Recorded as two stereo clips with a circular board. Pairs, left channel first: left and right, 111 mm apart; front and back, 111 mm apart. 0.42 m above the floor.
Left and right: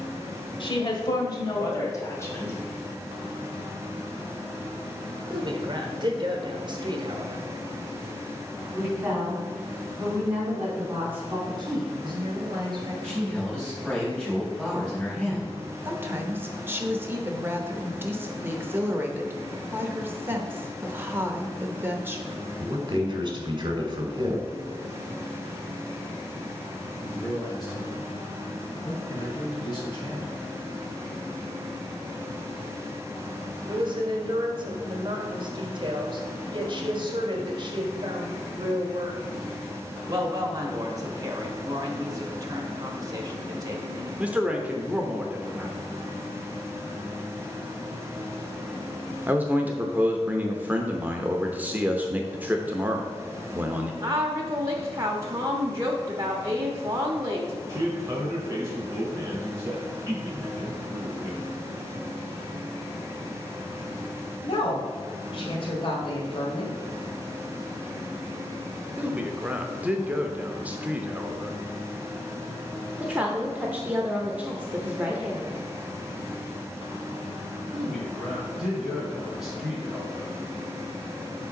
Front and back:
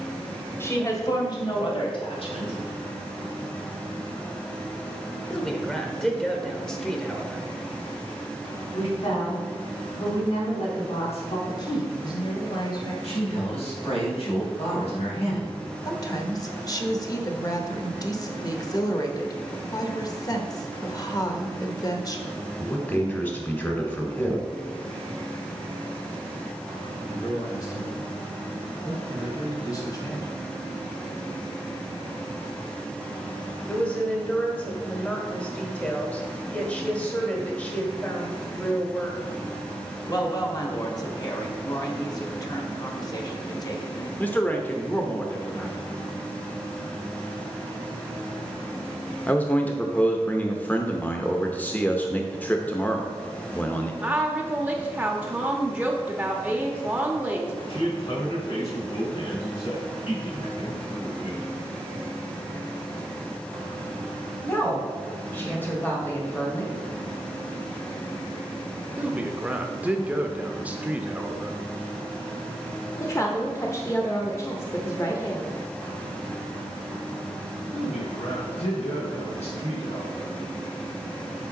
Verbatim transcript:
She has formed no other attachment. Ruby Grant did go down the street, however. We fell, but we never let the box fall between. She held a spray of jeweled flowers in her hand. Sometimes she was even rather indecently exhilarated by her sense of high adventure. What danger is to be dreaded from him? You realized what happened to disenchantment? There was an endurance of monotonous details, yet she asserted that she had found real work. Well, well, my lord, said Harry, more uneasy return the conversation could take. Mister Rankin, you are more diplomatic. I was going to propose bringing a friend of mine over to see us make the trip tomorrow, went on the... I recollect how Tom joked about eight long legs. She had covered her face with both hands and said, eating No, she answered loudly and firmly. Sylvia Grant did go down the street, however. The traveler touched the other on the chest with his right hand. Sylvia Grant did go down the street, however.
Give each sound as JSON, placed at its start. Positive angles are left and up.
{"t": 0.6, "sound": "a woman speaking", "azimuth_deg": 65, "distance_m": 1.4}
{"t": 5.3, "sound": "a man speaking", "azimuth_deg": -80, "distance_m": 1.2}
{"t": 8.7, "sound": "a woman speaking", "azimuth_deg": -15, "distance_m": 3.5}
{"t": 11.5, "sound": "a woman speaking", "azimuth_deg": -45, "distance_m": 3.0}
{"t": 13.0, "sound": "a man speaking", "azimuth_deg": 10, "distance_m": 3.0}
{"t": 15.8, "sound": "a woman speaking", "azimuth_deg": -30, "distance_m": 1.0}
{"t": 22.6, "sound": "a man speaking", "azimuth_deg": -65, "distance_m": 1.9}
{"t": 27.0, "sound": "a man speaking", "azimuth_deg": 50, "distance_m": 2.0}
{"t": 33.7, "sound": "a woman speaking", "azimuth_deg": -75, "distance_m": 1.4}
{"t": 40.1, "sound": "a woman speaking", "azimuth_deg": -45, "distance_m": 1.4}
{"t": 44.2, "sound": "a man speaking", "azimuth_deg": -40, "distance_m": 0.9}
{"t": 49.3, "sound": "a man speaking", "azimuth_deg": -50, "distance_m": 0.7}
{"t": 54.0, "sound": "a woman speaking", "azimuth_deg": -115, "distance_m": 0.8}
{"t": 57.7, "sound": "a man speaking", "azimuth_deg": -30, "distance_m": 3.5}
{"t": 64.4, "sound": "a woman speaking", "azimuth_deg": 70, "distance_m": 2.0}
{"t": 69.0, "sound": "a man speaking", "azimuth_deg": -135, "distance_m": 0.7}
{"t": 73.0, "sound": "a woman speaking", "azimuth_deg": -30, "distance_m": 0.8}
{"t": 77.7, "sound": "a man speaking", "azimuth_deg": -5, "distance_m": 3.5}